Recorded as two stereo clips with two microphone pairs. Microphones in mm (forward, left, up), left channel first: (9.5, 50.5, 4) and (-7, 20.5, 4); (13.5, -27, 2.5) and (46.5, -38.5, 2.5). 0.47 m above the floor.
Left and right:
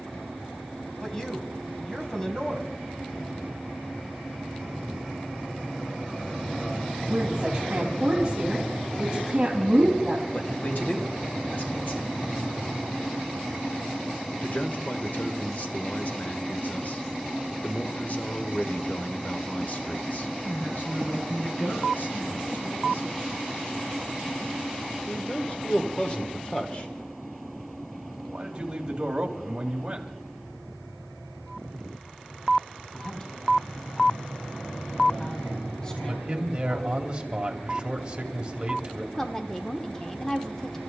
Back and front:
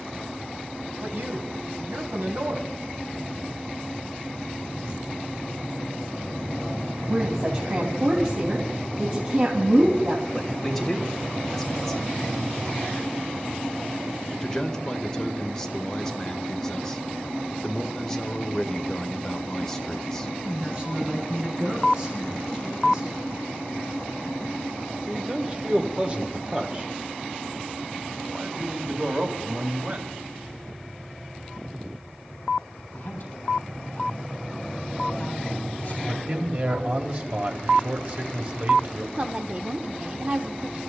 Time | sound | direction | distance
1.0 | a man speaking | 10° right | 2.5 m
7.1 | a woman speaking | 55° right | 2.5 m
10.3 | a man speaking | 85° left | 2.5 m
14.4 | a man speaking | 85° left | 1.3 m
20.4 | a man speaking | 50° left | 4.5 m
25.1 | a man speaking | 25° left | 1.8 m
28.3 | a man speaking | 55° right | 2 m
32.9 | a man speaking | 120° left | 5 m
36.1 | a man speaking | 60° right | 2.5 m
39.2 | a woman speaking | straight ahead | 0.8 m